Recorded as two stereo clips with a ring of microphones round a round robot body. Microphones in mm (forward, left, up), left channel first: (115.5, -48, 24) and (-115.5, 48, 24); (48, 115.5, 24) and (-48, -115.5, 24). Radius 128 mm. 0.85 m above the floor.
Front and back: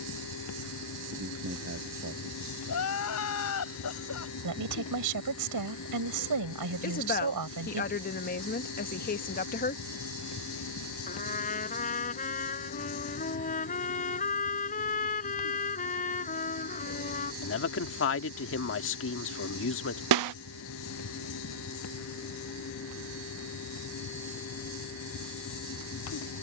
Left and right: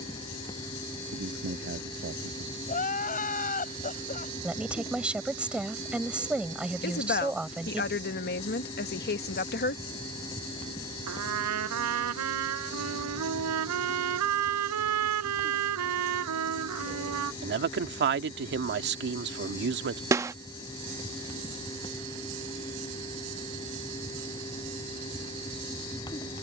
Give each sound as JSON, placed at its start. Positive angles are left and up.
{"t": 1.1, "sound": "a man speaking", "azimuth_deg": -160}
{"t": 2.7, "sound": "crying", "azimuth_deg": 10}
{"t": 4.4, "sound": "a woman speaking", "azimuth_deg": 160}
{"t": 6.8, "sound": "a woman speaking", "azimuth_deg": 25}
{"t": 11.1, "sound": "a trumpet", "azimuth_deg": -85}
{"t": 17.4, "sound": "a man speaking", "azimuth_deg": -65}
{"t": 20.1, "sound": "a snare drum", "azimuth_deg": 170}